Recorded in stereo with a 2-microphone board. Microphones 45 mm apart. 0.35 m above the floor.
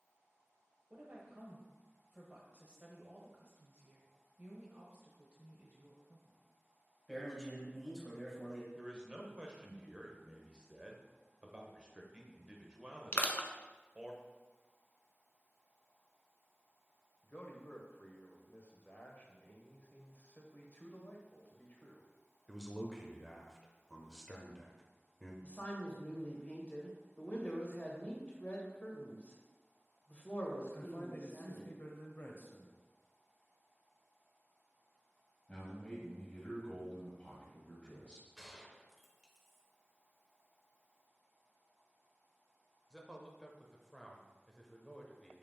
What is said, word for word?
What if I come for to study all the customs here? The only obstacle to me is your home. Fair and legitimate means were therefore laid. There is no question here, it may be said, about restricting individuality. Or go to Europe for you, Missus Ash, and Amy seemed simply too delightful to be true. It was located aft on the stern deck. The sign was newly painted. The windows had neat red curtains. The floor was completely better than Redstone. Now the maiden hid her gold in the pocket of her dress. Zephyr looked up with a frown, as if annoyed at me.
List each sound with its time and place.
0.9 s a woman speaking: 40° right (ahead or behind), 1.2 m
7.1 s a man speaking: 10° left (ahead or behind), 2.5 m
8.8 s a man speaking: 20° right (ahead or behind), 1.1 m
13.1 s crushing: 40° left (ahead or behind), 0.6 m
17.2 s a man speaking: 40° left (ahead or behind), 1.4 m
22.5 s a man speaking: 10° left (ahead or behind), 1.0 m
25.4 s a man speaking: 35° left (ahead or behind), 1.7 m
30.7 s a man speaking: 50° left (ahead or behind), 1.1 m
35.5 s a man speaking: 30° left (ahead or behind), 2 m
38.4 s a gunshot: 5° right (ahead or behind), 1.1 m
42.9 s a man speaking: 15° left (ahead or behind), 1.0 m